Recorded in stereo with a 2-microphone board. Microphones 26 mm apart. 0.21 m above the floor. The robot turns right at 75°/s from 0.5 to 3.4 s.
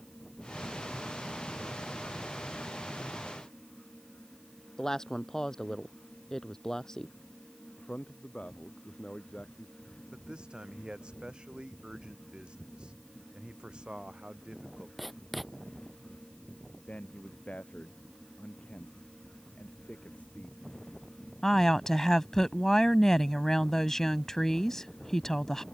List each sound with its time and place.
4.8 s a woman speaking: 25° left (ahead or behind)
7.8 s a man speaking: 60° left (ahead or behind)
10.1 s a man speaking: 45° right (ahead or behind)
15.0 s writing: 5° right (ahead or behind)
16.9 s a man speaking: 80° left
21.4 s a woman speaking: 20° left (ahead or behind)